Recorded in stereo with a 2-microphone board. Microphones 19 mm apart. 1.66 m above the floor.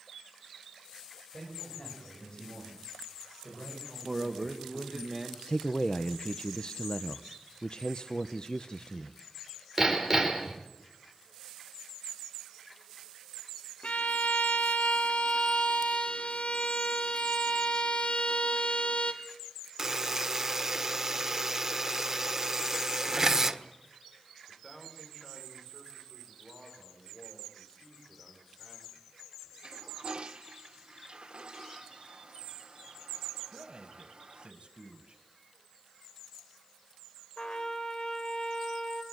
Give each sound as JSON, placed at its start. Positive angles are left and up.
{"t": 1.3, "sound": "a man speaking", "side_deg": 45, "distance_m": 9.0}
{"t": 4.0, "sound": "a man speaking", "side_deg": -5, "distance_m": 1.4}
{"t": 5.5, "sound": "a man speaking", "side_deg": 45, "distance_m": 0.8}
{"t": 9.8, "sound": "hammering", "side_deg": -15, "distance_m": 4.0}
{"t": 13.8, "sound": "a violin", "side_deg": 75, "distance_m": 1.4}
{"t": 19.8, "sound": "a buzzer", "side_deg": -25, "distance_m": 1.5}
{"t": 24.5, "sound": "a man speaking", "side_deg": 20, "distance_m": 7.0}
{"t": 29.6, "sound": "a toilet flushing", "side_deg": -50, "distance_m": 1.1}
{"t": 33.5, "sound": "a man speaking", "side_deg": -60, "distance_m": 1.9}
{"t": 37.4, "sound": "a trumpet", "side_deg": 50, "distance_m": 3.0}